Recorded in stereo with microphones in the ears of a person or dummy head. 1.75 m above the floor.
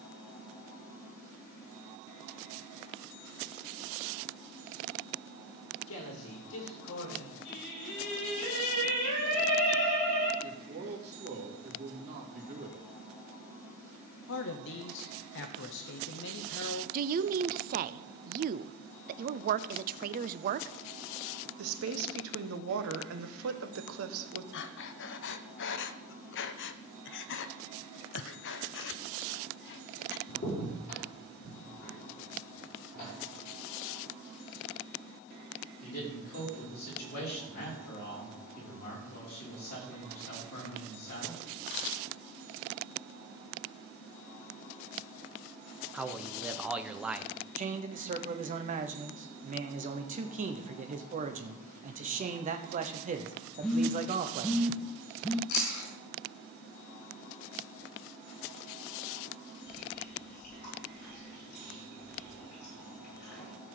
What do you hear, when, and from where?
5.9 s a man speaking: 75° left (ahead or behind), 2 m
7.5 s singing: 65° left (ahead or behind), 7.5 m
10.4 s a man speaking: 50° right (ahead or behind), 2.5 m
14.3 s a man speaking: 65° left (ahead or behind), 0.8 m
16.9 s a woman speaking: 45° right (ahead or behind), 0.6 m
21.6 s a woman speaking: 80° right, 1.2 m
24.5 s breathing: 60° left (ahead or behind), 0.5 m
30.3 s a crack: 50° left (ahead or behind), 5.5 m
35.8 s a man speaking: 50° left (ahead or behind), 5 m
41.7 s a camera shutter: 60° left (ahead or behind), 0.7 m
45.9 s a man speaking: 5° right (ahead or behind), 0.9 m
47.6 s a man speaking: 40° right (ahead or behind), 1.0 m
53.6 s a phone buzzing: centre (ahead or behind), 0.8 m
55.5 s chewing: 70° left (ahead or behind), 4 m
59.7 s chewing: 55° left (ahead or behind), 5 m